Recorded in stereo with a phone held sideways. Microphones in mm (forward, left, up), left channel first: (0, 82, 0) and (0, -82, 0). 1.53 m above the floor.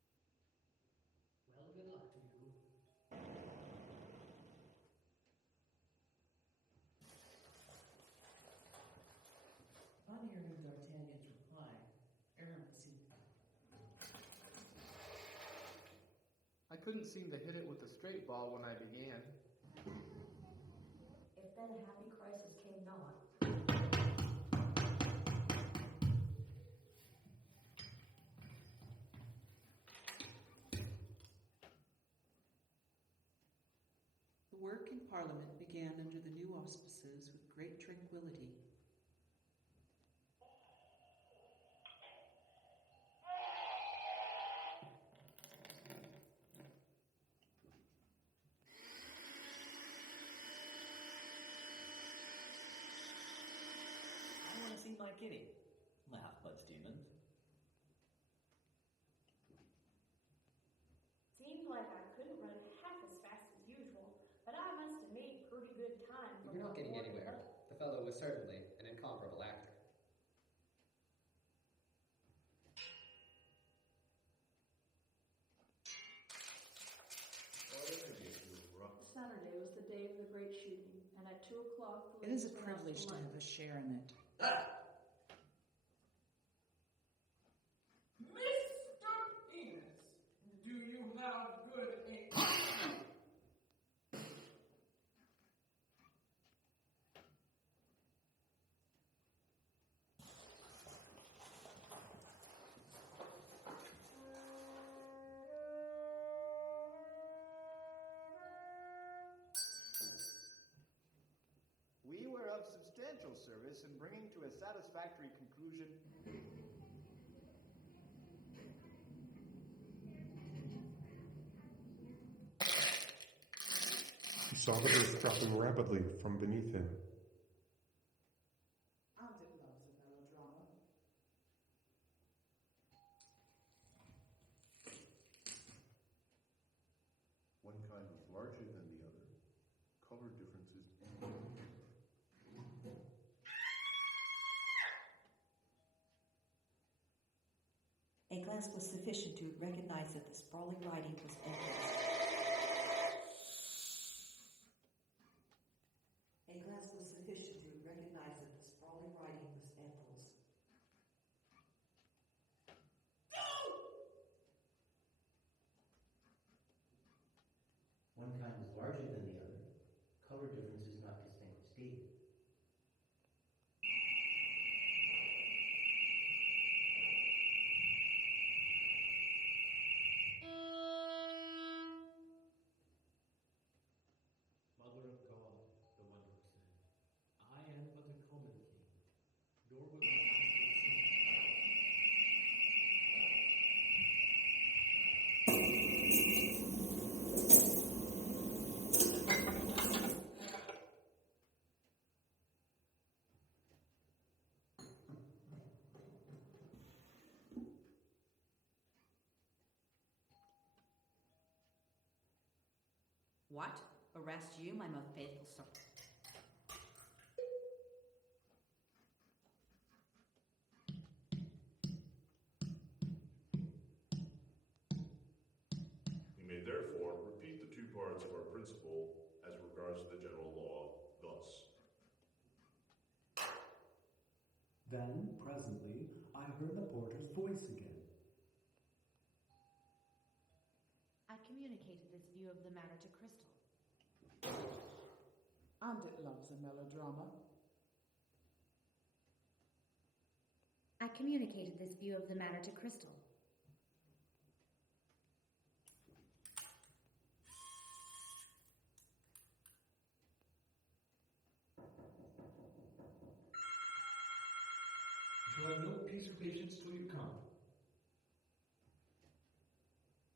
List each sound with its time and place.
1.5 s a man speaking: 65° right (ahead or behind), 2.5 m
3.1 s an explosion: 45° right (ahead or behind), 0.7 m
7.0 s footsteps: 25° left (ahead or behind), 1.9 m; by 9.9 s 5° left (ahead or behind), 3 m
10.0 s a woman speaking: 75° right (ahead or behind), 3 m
13.1 s a cupboard door: 15° left (ahead or behind), 2 m
14.8 s a sliding door: 5° right (ahead or behind), 1.4 m
16.7 s a man speaking: 25° left (ahead or behind), 0.7 m
19.6 s a child speaking: 25° right (ahead or behind), 0.6 m
21.4 s a woman speaking: 5° right (ahead or behind), 3 m
23.4 s hammering: 30° left (ahead or behind), 1.3 m
29.9 s keys jangling: 10° left (ahead or behind), 1.0 m
34.5 s a woman speaking: 75° right (ahead or behind), 0.8 m
40.4 s a baby crying: 20° right (ahead or behind), 1.9 m
44.8 s dripping: 10° right (ahead or behind), 0.7 m
48.7 s a blender: 55° right (ahead or behind), 1.1 m
54.4 s a man speaking: 40° left (ahead or behind), 0.9 m
61.3 s a woman speaking: 15° left (ahead or behind), 2.5 m
66.4 s a man speaking: 80° left, 1.1 m
72.8 s a bell: 40° right (ahead or behind), 3.5 m
76.3 s crumpling: 5° right (ahead or behind), 3 m
77.7 s a man speaking: 20° left (ahead or behind), 1.8 m
79.0 s a woman speaking: 30° right (ahead or behind), 1.2 m
82.2 s a woman speaking: 80° right, 0.6 m
84.4 s a shout: 80° right, 2.5 m
88.2 s a shout: 30° left (ahead or behind), 2.5 m
92.3 s a drill: 25° left (ahead or behind), 0.7 m
94.1 s a snare drum: 60° right (ahead or behind), 1.2 m
100.2 s footsteps: 35° left (ahead or behind), 1.8 m; by 105.0 s 45° right (ahead or behind), 4 m
104.1 s a flute: 20° left (ahead or behind), 1.2 m
109.5 s a doorbell: centre (ahead or behind), 4 m
112.0 s a man speaking: 25° right (ahead or behind), 0.7 m
116.0 s a child speaking: 60° left (ahead or behind), 0.8 m
122.6 s crushing: 25° left (ahead or behind), 0.6 m
124.5 s a man speaking: 45° right (ahead or behind), 0.6 m
129.2 s a woman speaking: 70° right (ahead or behind), 3.5 m
133.2 s tearing paper: 30° right (ahead or behind), 1.3 m
137.6 s a man speaking: 20° left (ahead or behind), 1.2 m
141.0 s a drawer: 70° right (ahead or behind), 1.6 m
143.4 s a scream: 50° right (ahead or behind), 2.5 m
148.3 s a woman speaking: 40° left (ahead or behind), 0.9 m
151.2 s a hair dryer: 40° right (ahead or behind), 1.6 m
153.2 s a hiss: 35° right (ahead or behind), 1.0 m
156.5 s a woman speaking: 45° right (ahead or behind), 1.8 m
163.3 s a shout: 45° right (ahead or behind), 3 m
168.2 s a man speaking: 75° right (ahead or behind), 3.5 m
173.8 s an alarm: 75° right (ahead or behind), 3 m
180.4 s a violin: 25° right (ahead or behind), 0.6 m
184.8 s a man speaking: 80° right, 2.5 m
190.0 s an alarm: 30° left (ahead or behind), 0.9 m
195.5 s keys jangling: 40° right (ahead or behind), 1.2 m
199.1 s dishes clattering: 35° left (ahead or behind), 0.8 m
204.8 s a thud: 30° right (ahead or behind), 2.5 m
206.7 s a drawer: 40° right (ahead or behind), 1.3 m
213.5 s a woman speaking: centre (ahead or behind), 0.8 m
215.7 s a pop: 25° right (ahead or behind), 2.5 m
217.4 s a cowbell: 30° right (ahead or behind), 1.4 m
220.9 s tapping: 30° left (ahead or behind), 0.6 m
226.4 s a man speaking: centre (ahead or behind), 2 m
233.4 s a clap: 70° right (ahead or behind), 4 m
234.9 s a man speaking: 50° left (ahead or behind), 1.3 m
241.3 s a woman speaking: 5° left (ahead or behind), 0.8 m
244.4 s breaking glass: 40° right (ahead or behind), 3 m
245.8 s a woman speaking: 30° right (ahead or behind), 0.7 m
251.0 s a woman speaking: 60° left (ahead or behind), 0.6 m
255.9 s a camera shutter: 5° left (ahead or behind), 3 m
261.8 s knocking: 80° right, 3.5 m
263.5 s a phone ringing: 85° right, 4 m
265.5 s a man speaking: 75° right (ahead or behind), 3 m